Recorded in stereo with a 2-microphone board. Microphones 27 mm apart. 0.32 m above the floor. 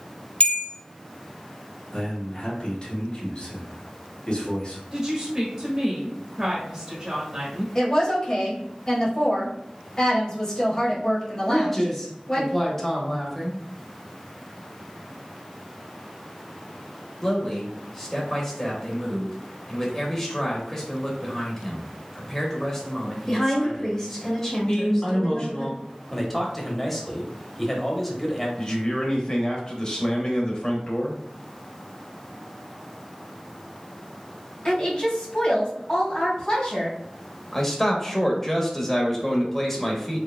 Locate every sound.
0.4 s a bell: 60° left (ahead or behind), 0.7 m
1.9 s a man speaking: 40° left (ahead or behind), 2 m
4.9 s a woman speaking: 20° right (ahead or behind), 1.4 m
7.8 s a woman speaking: 30° left (ahead or behind), 1.8 m
11.5 s a man speaking: 10° left (ahead or behind), 1.2 m
17.2 s a man speaking: 20° left (ahead or behind), 1.1 m
23.3 s a woman speaking: 20° left (ahead or behind), 1.3 m
24.6 s a woman speaking: 35° left (ahead or behind), 1.5 m
26.1 s a man speaking: 5° left (ahead or behind), 1.0 m
28.6 s a man speaking: 35° left (ahead or behind), 0.9 m
34.6 s a woman speaking: 40° left (ahead or behind), 1.9 m
37.5 s a man speaking: 15° left (ahead or behind), 1.0 m